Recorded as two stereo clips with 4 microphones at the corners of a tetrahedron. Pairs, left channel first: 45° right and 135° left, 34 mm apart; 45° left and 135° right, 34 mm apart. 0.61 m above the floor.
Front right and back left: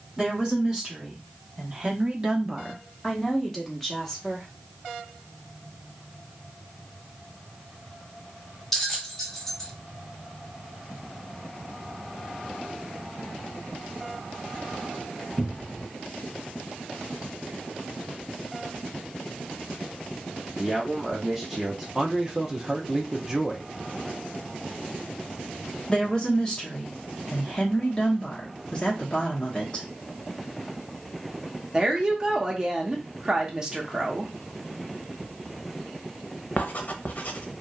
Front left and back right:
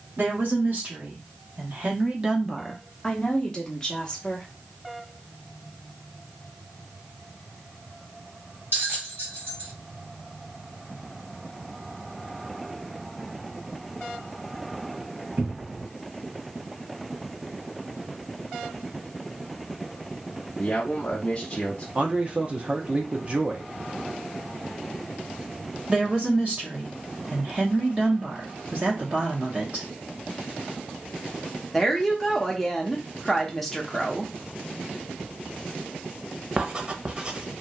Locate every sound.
0.2 s a woman speaking: 150° right, 1.7 m; by 2.8 s 155° left, 0.8 m
3.0 s a woman speaking: 20° left, 1.0 m
8.7 s a bell: 135° right, 1.7 m
15.4 s a cupboard door: 150° right, 1.7 m
20.6 s a man speaking: 70° left, 0.9 m
21.9 s a man speaking: 155° right, 0.7 m
25.9 s a woman speaking: 95° right, 0.9 m
31.7 s a woman speaking: 125° left, 0.8 m
36.6 s writing: 75° right, 0.5 m